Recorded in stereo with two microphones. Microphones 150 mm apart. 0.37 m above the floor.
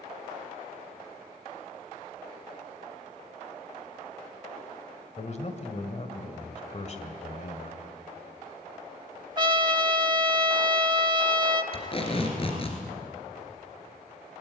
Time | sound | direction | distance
5.2 | a man speaking | 50° left (ahead or behind) | 2 m
9.4 | a trumpet | 30° right (ahead or behind) | 1.0 m
11.7 | tape being pulled | 40° left (ahead or behind) | 3.5 m